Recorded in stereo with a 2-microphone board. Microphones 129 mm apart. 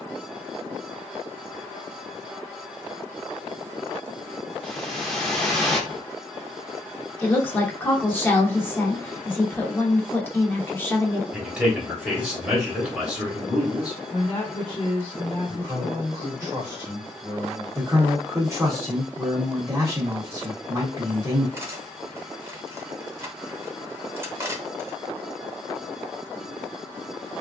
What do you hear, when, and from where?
4.6 s a whoosh: 5° left (ahead or behind), 0.8 m
7.2 s a woman speaking: 15° left (ahead or behind), 0.8 m
11.3 s a man speaking: 10° right (ahead or behind), 1.2 m
14.1 s a woman speaking: 30° left (ahead or behind), 0.8 m
15.5 s a man speaking: 25° right (ahead or behind), 1.3 m
17.8 s a man speaking: 25° right (ahead or behind), 0.8 m
21.6 s cutlery clinking: 20° right (ahead or behind), 0.7 m